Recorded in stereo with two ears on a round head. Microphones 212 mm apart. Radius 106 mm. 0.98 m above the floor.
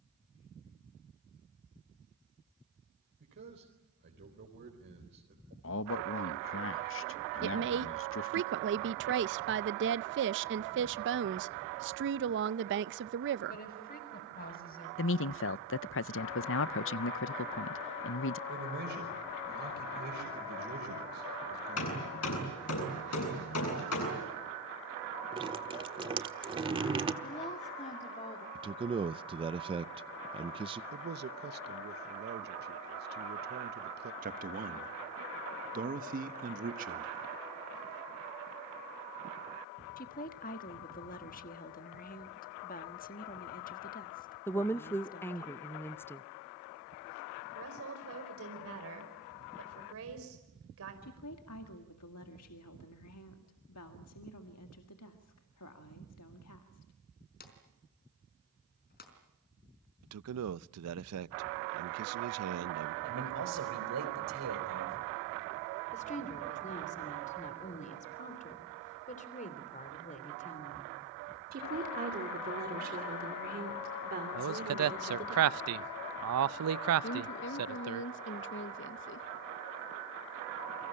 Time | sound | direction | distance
3.2 | a man speaking | 50° right (ahead or behind) | 4 m
5.6 | a man speaking | 55° left (ahead or behind) | 0.9 m
7.4 | a woman speaking | 50° right (ahead or behind) | 0.5 m
13.5 | a woman speaking | 40° left (ahead or behind) | 6.5 m
15.0 | a man speaking | 55° left (ahead or behind) | 0.6 m
18.5 | a man speaking | 45° right (ahead or behind) | 5.5 m
21.8 | hammering | 70° left (ahead or behind) | 8.5 m
25.3 | dripping | 20° right (ahead or behind) | 1.2 m
27.2 | a woman speaking | 30° left (ahead or behind) | 2.5 m
28.6 | a man speaking | 20° right (ahead or behind) | 0.5 m
30.9 | a man speaking | 45° right (ahead or behind) | 0.9 m
34.2 | a man speaking | 35° right (ahead or behind) | 1.4 m
40.0 | a woman speaking | 35° left (ahead or behind) | 1.3 m
44.5 | a woman speaking | 10° left (ahead or behind) | 0.7 m
47.5 | a woman speaking | 65° right (ahead or behind) | 5 m
51.0 | a woman speaking | 75° left (ahead or behind) | 2 m
57.4 | a drawer | 40° left (ahead or behind) | 4 m
60.0 | a man speaking | 70° right (ahead or behind) | 0.5 m
63.0 | a man speaking | 80° right | 5 m
65.9 | a woman speaking | 35° left (ahead or behind) | 3.5 m
71.5 | a woman speaking | 40° right (ahead or behind) | 3 m
74.3 | a man speaking | 70° right (ahead or behind) | 0.6 m
77.0 | a woman speaking | 50° left (ahead or behind) | 1.0 m